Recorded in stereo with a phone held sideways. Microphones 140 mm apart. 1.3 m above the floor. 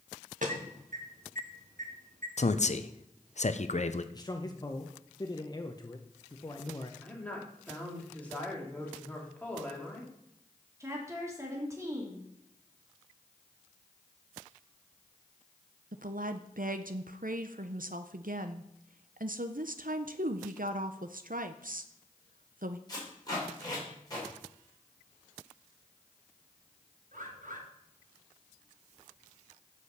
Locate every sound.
0.4 s an alarm: 65° right (ahead or behind), 1.9 m
2.4 s a man speaking: 55° left (ahead or behind), 0.6 m
4.1 s a man speaking: 30° left (ahead or behind), 0.7 m
7.0 s a woman speaking: 10° left (ahead or behind), 2.5 m
10.8 s a woman speaking: 20° right (ahead or behind), 2.5 m
15.9 s a woman speaking: 80° right, 0.5 m
22.9 s tape being pulled: 30° left (ahead or behind), 4.5 m
27.1 s a bird: 70° right (ahead or behind), 3.5 m